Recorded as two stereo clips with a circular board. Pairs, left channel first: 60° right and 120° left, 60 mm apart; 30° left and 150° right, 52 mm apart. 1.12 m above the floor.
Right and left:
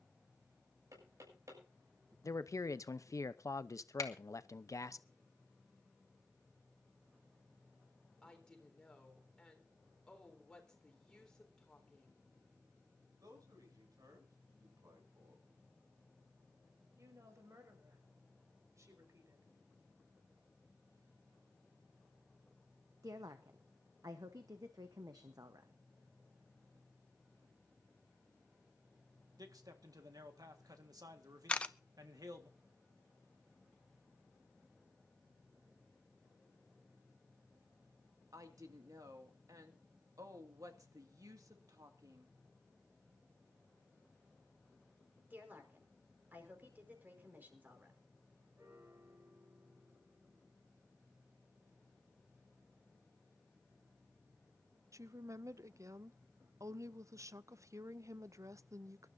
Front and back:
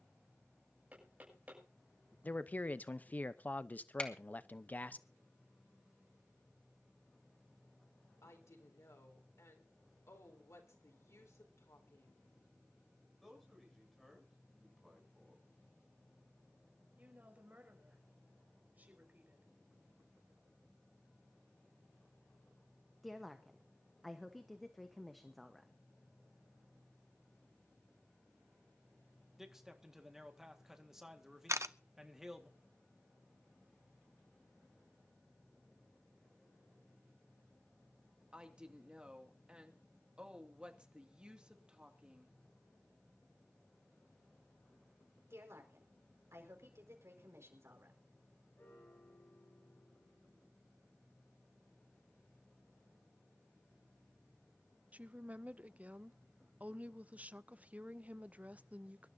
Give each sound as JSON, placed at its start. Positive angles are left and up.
{"t": 0.9, "sound": "knocking", "azimuth_deg": 145, "distance_m": 6.5}
{"t": 2.2, "sound": "a man speaking", "azimuth_deg": -30, "distance_m": 0.7}
{"t": 4.0, "sound": "a finger snap", "azimuth_deg": -35, "distance_m": 2.0}
{"t": 8.2, "sound": "a woman speaking", "azimuth_deg": 20, "distance_m": 3.5}
{"t": 13.2, "sound": "a man speaking", "azimuth_deg": 115, "distance_m": 7.5}
{"t": 17.0, "sound": "a woman speaking", "azimuth_deg": 150, "distance_m": 5.0}
{"t": 23.0, "sound": "a woman speaking", "azimuth_deg": 120, "distance_m": 1.0}
{"t": 29.4, "sound": "a man speaking", "azimuth_deg": 125, "distance_m": 1.7}
{"t": 31.5, "sound": "a camera shutter", "azimuth_deg": -130, "distance_m": 0.6}
{"t": 38.3, "sound": "a woman speaking", "azimuth_deg": 140, "distance_m": 2.0}
{"t": 45.3, "sound": "a woman speaking", "azimuth_deg": 180, "distance_m": 5.0}
{"t": 48.6, "sound": "a piano", "azimuth_deg": 65, "distance_m": 8.5}
{"t": 54.9, "sound": "a woman speaking", "azimuth_deg": 150, "distance_m": 0.5}